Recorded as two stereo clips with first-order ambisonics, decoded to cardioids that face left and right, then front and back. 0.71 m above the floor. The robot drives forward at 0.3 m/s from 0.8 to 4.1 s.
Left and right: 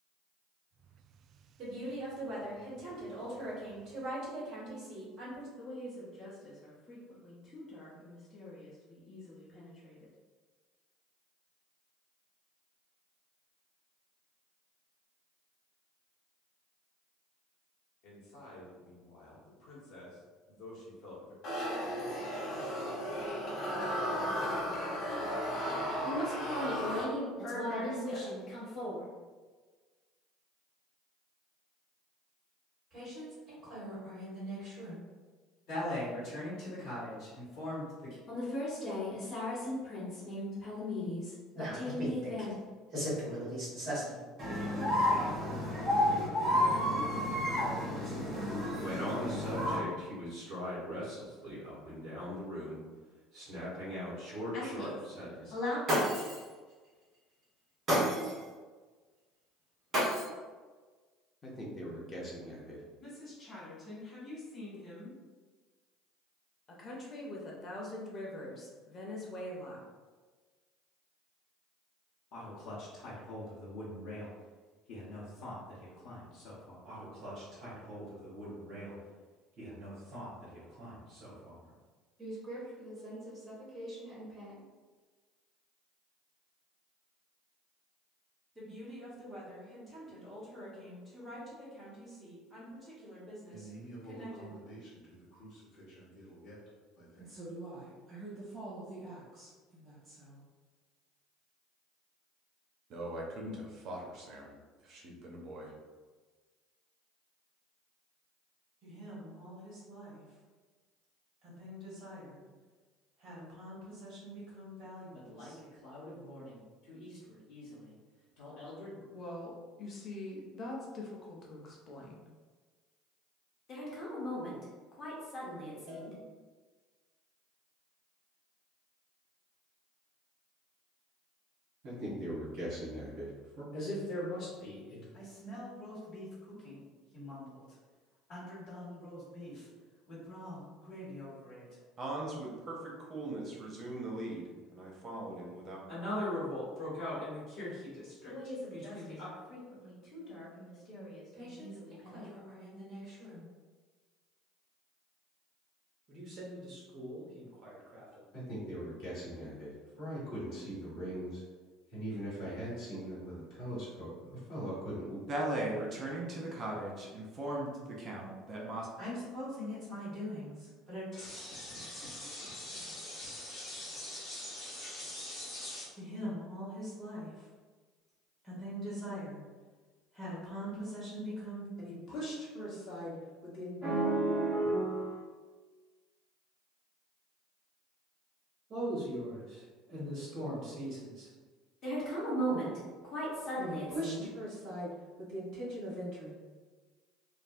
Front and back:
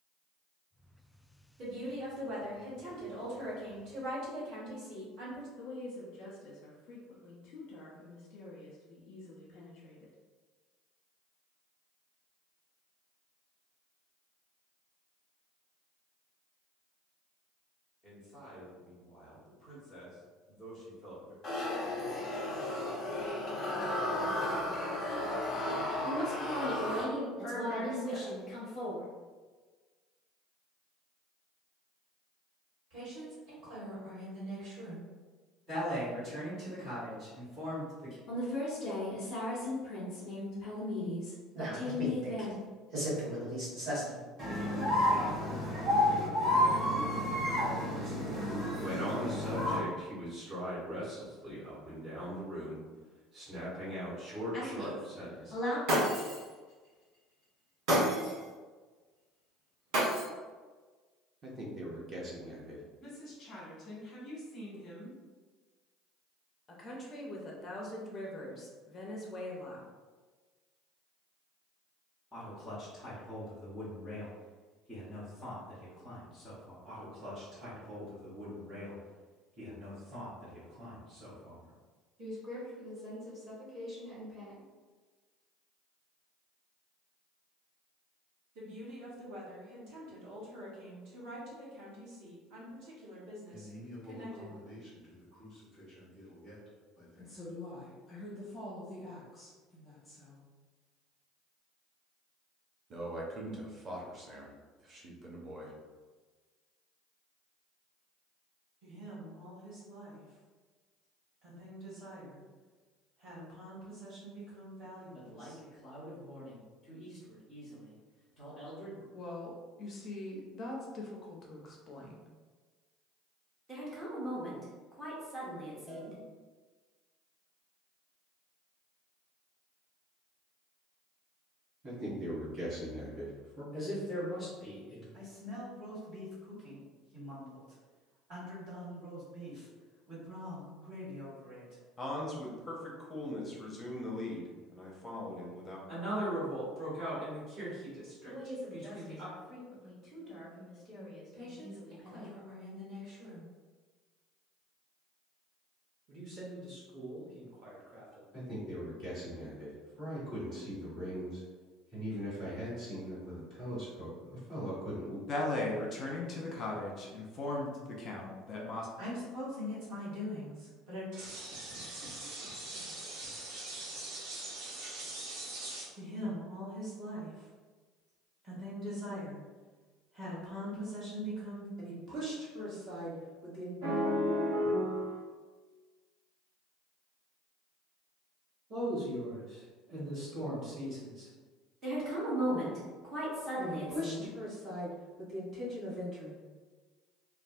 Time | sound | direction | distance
1.6 | a woman speaking | 130° right | 1.4 m
5.6 | a woman speaking | 20° left | 0.7 m
18.0 | a man speaking | 110° left | 1.3 m
21.4 | a zipper | 75° left | 1.1 m
26.1 | a woman speaking | 60° left | 0.7 m
27.4 | a woman speaking | 50° left | 0.9 m
32.9 | a woman speaking | 175° right | 1.9 m
35.7 | a man speaking | 110° left | 1.7 m
38.3 | a woman speaking | 30° left | 1.0 m
41.5 | a man speaking | 150° right | 1.6 m
44.4 | a scream | 140° right | 1.1 m
48.8 | a man speaking | 120° right | 1.8 m
54.5 | a woman speaking | 85° left | 1.4 m
55.9 | breaking glass | 160° right | 1.5 m
61.4 | a man speaking | 140° left | 0.5 m
63.0 | a woman speaking | 40° left | 1.1 m
66.7 | a woman speaking | 50° left | 0.5 m
72.3 | a man speaking | 90° left | 0.8 m
76.8 | a man speaking | 130° right | 1.2 m
82.2 | a woman speaking | 150° right | 1.0 m
88.5 | a woman speaking | 175° left | 1.1 m
93.5 | a man speaking | 115° left | 1.1 m
97.2 | a woman speaking | 70° right | 1.0 m
102.9 | a man speaking | 125° right | 0.6 m
108.8 | a woman speaking | 140° right | 1.6 m
115.1 | a man speaking | 95° left | 0.9 m
119.1 | a woman speaking | 45° left | 0.5 m
123.7 | a woman speaking | 115° left | 0.7 m
125.9 | a cowbell | 105° right | 0.9 m
131.8 | a man speaking | 125° right | 1.2 m
133.7 | a man speaking | 85° left | 0.6 m
135.1 | a man speaking | 145° left | 1.7 m
142.0 | a man speaking | 65° right | 0.5 m
145.9 | a woman speaking | 125° left | 1.8 m
148.2 | a woman speaking | 105° left | 0.9 m
151.3 | a woman speaking | 150° right | 1.2 m
156.1 | a man speaking | 135° right | 0.5 m
158.3 | a man speaking | 115° left | 1.8 m
165.3 | a man speaking | 40° right | 0.6 m
169.0 | a woman speaking | 165° right | 1.6 m
171.1 | a bird | 155° left | 0.8 m
176.0 | a woman speaking | straight behind | 1.0 m
181.8 | a woman speaking | 130° left | 1.1 m
183.8 | a piano | 175° right | 1.2 m
188.7 | a man speaking | 140° right | 1.2 m
191.8 | a woman speaking | 130° left | 1.4 m
193.6 | a woman speaking | 125° right | 1.2 m